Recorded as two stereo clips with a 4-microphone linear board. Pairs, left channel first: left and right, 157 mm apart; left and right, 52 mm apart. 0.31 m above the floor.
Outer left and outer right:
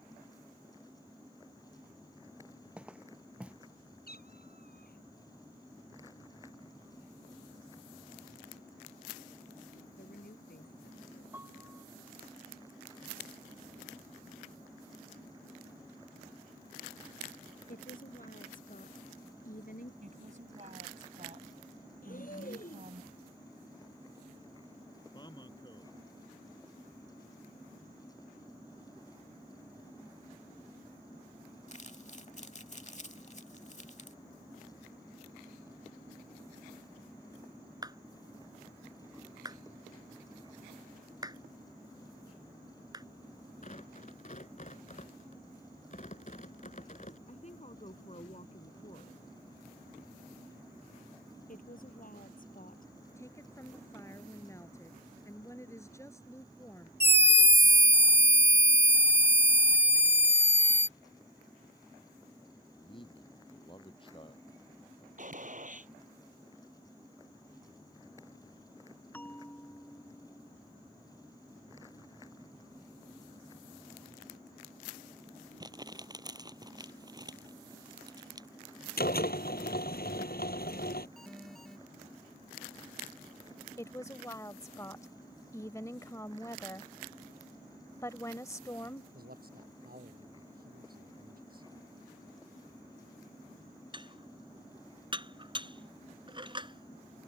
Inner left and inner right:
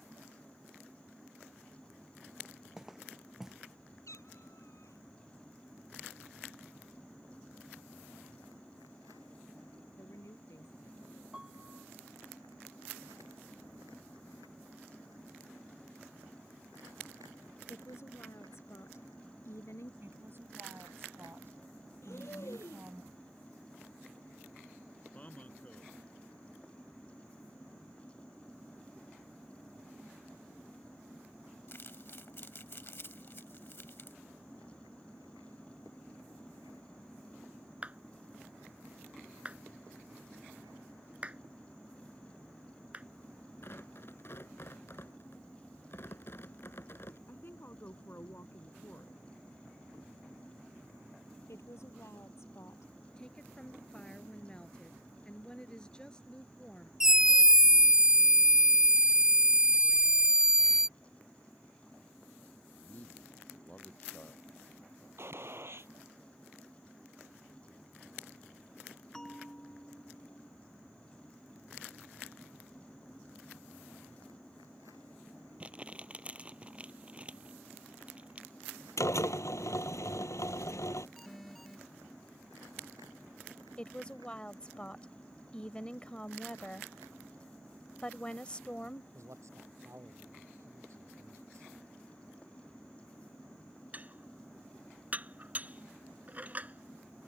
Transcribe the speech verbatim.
It is a wild spot, even if it is a wild spot, even you can. Mama Cove. Go for a walk in the forest. It was a wild spot. Take it from the fire when melted, and when it is just lukewarm, mm, love it, sir. It was a wild spot, even in calm weather. But when a storm... What's that allergy?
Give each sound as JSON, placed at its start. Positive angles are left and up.
{"t": 2.8, "sound": "footsteps", "side_deg": -5}
{"t": 4.1, "sound": "a cat meowing", "side_deg": 80}
{"t": 10.0, "sound": "a woman speaking", "side_deg": 75}
{"t": 11.3, "sound": "a piano", "side_deg": -15}
{"t": 17.7, "sound": "a woman speaking", "side_deg": 65}
{"t": 20.0, "sound": "a woman speaking", "side_deg": -55}
{"t": 22.0, "sound": "breathing", "side_deg": 65}
{"t": 25.1, "sound": "a man speaking", "side_deg": 30}
{"t": 31.7, "sound": "crumpling", "side_deg": 50}
{"t": 37.8, "sound": "a clap", "side_deg": -25}
{"t": 43.6, "sound": "tearing paper", "side_deg": 55}
{"t": 47.3, "sound": "a woman speaking", "side_deg": 45}
{"t": 51.5, "sound": "a woman speaking", "side_deg": 60}
{"t": 53.2, "sound": "a woman speaking", "side_deg": 20}
{"t": 57.0, "sound": "a scream", "side_deg": -15}
{"t": 62.7, "sound": "a man speaking", "side_deg": 30}
{"t": 65.2, "sound": "a gunshot", "side_deg": -55}
{"t": 69.1, "sound": "a bell", "side_deg": 15}
{"t": 75.6, "sound": "crumpling", "side_deg": -25}
{"t": 79.0, "sound": "a drill", "side_deg": 80}
{"t": 81.2, "sound": "an alarm", "side_deg": 0}
{"t": 83.8, "sound": "a woman speaking", "side_deg": 20}
{"t": 89.1, "sound": "a man speaking", "side_deg": -75}
{"t": 93.9, "sound": "dishes clattering", "side_deg": -30}